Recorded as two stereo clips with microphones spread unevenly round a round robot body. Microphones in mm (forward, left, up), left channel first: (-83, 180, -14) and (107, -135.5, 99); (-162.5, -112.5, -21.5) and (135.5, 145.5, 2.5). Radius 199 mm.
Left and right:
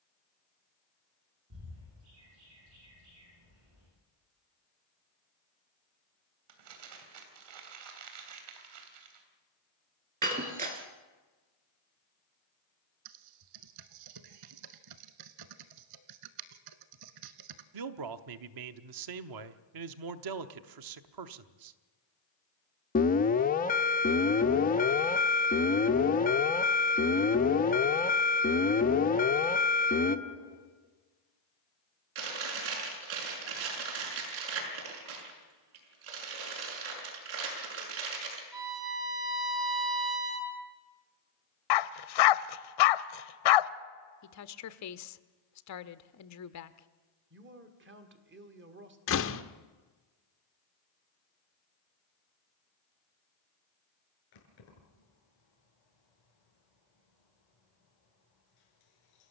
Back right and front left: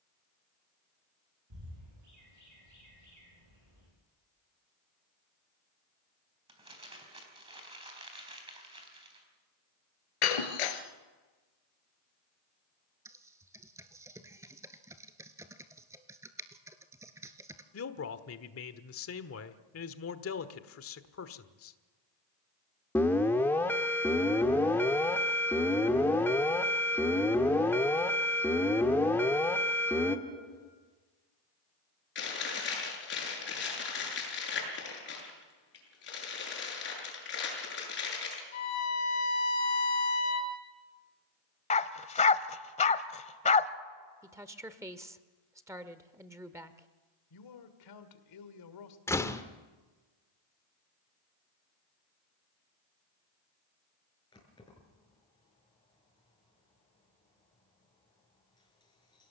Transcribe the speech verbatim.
Veal broth may be made in the same way and is more delicate for sick persons. He touched her face, started, and drew back. You are Count Ilya Rostov.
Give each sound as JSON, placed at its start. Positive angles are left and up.
{"t": 1.5, "sound": "a bird", "azimuth_deg": -10, "distance_m": 8.0}
{"t": 6.5, "sound": "crumpling", "azimuth_deg": -35, "distance_m": 4.0}
{"t": 10.2, "sound": "breaking glass", "azimuth_deg": -130, "distance_m": 2.5}
{"t": 13.1, "sound": "typing on a keyboard", "azimuth_deg": -40, "distance_m": 1.2}
{"t": 17.7, "sound": "a man speaking", "azimuth_deg": -95, "distance_m": 1.1}
{"t": 22.9, "sound": "an alarm", "azimuth_deg": 140, "distance_m": 1.1}
{"t": 32.1, "sound": "chewing", "azimuth_deg": -75, "distance_m": 7.0}
{"t": 38.5, "sound": "a violin", "azimuth_deg": -145, "distance_m": 5.5}
{"t": 41.7, "sound": "a dog barking", "azimuth_deg": 145, "distance_m": 0.8}
{"t": 44.2, "sound": "a woman speaking", "azimuth_deg": 125, "distance_m": 1.1}
{"t": 47.3, "sound": "a man speaking", "azimuth_deg": -125, "distance_m": 2.0}
{"t": 49.1, "sound": "a door slam", "azimuth_deg": 140, "distance_m": 1.0}
{"t": 54.3, "sound": "keys jangling", "azimuth_deg": 140, "distance_m": 5.5}